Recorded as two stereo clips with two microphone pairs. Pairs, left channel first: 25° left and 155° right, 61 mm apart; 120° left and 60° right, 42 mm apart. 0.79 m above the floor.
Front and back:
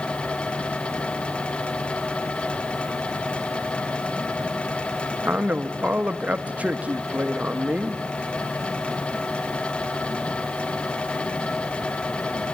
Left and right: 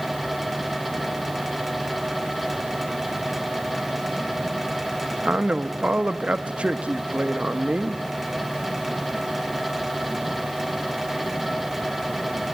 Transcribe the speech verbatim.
I know all about the trick you played on me.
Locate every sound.
5.2 s a man speaking: 105° right, 0.5 m